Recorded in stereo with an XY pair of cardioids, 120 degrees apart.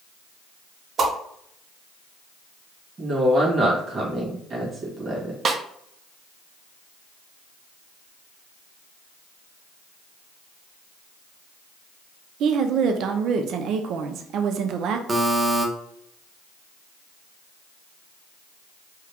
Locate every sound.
1.0 s a whoosh: 45° right, 1.5 m
3.0 s a woman speaking: 35° right, 1.8 m
5.5 s a snare drum: 35° right, 0.6 m
12.4 s a woman speaking: 65° right, 0.6 m
15.1 s a buzzer: 35° right, 0.8 m